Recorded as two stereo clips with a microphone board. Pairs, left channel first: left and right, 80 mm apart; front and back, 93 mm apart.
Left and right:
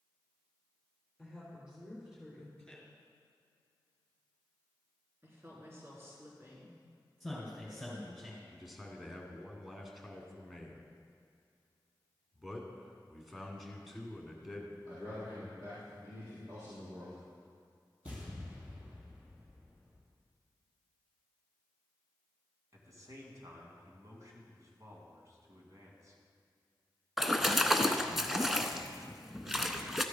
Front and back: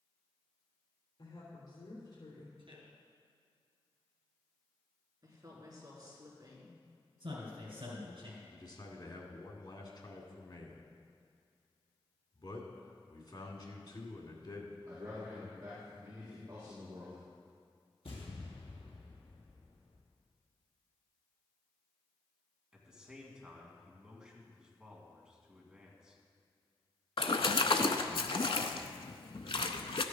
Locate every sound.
1.2 s a woman speaking: 5° right, 3.5 m
2.6 s a man speaking: 175° left, 2.5 m
5.2 s a woman speaking: 140° right, 3.5 m
7.2 s a man speaking: straight behind, 3 m
8.5 s a man speaking: straight ahead, 1.7 m
14.9 s a man speaking: 115° right, 4 m
18.1 s an explosion: 15° right, 2 m
22.7 s a man speaking: 100° right, 2 m
27.2 s a splash: straight ahead, 0.6 m